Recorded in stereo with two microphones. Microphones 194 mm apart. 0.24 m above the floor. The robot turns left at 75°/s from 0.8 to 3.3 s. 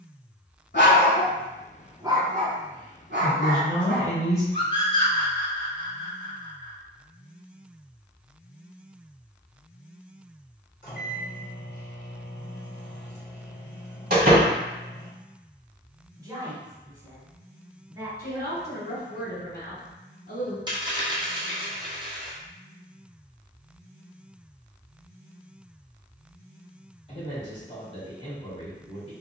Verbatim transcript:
It was not an easy Giants, he said. That She had often a rough word in her mouth, a little Agamemnon just thought that the inquiry would be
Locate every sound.
0.7 s a dog barking: 65° left (ahead or behind), 0.7 m; by 4.1 s 60° right (ahead or behind), 0.7 m
3.2 s a woman speaking: 20° right (ahead or behind), 1.2 m
4.5 s a scream: 25° left (ahead or behind), 1.3 m
10.8 s a microwave: 55° left (ahead or behind), 2.0 m
14.1 s a door slam: 45° right (ahead or behind), 1.2 m
16.2 s a woman speaking: 20° right (ahead or behind), 1.6 m
18.2 s a woman speaking: 50° left (ahead or behind), 1.7 m
20.7 s a dropped coin: 25° right (ahead or behind), 1.1 m
27.1 s a man speaking: 30° left (ahead or behind), 1.3 m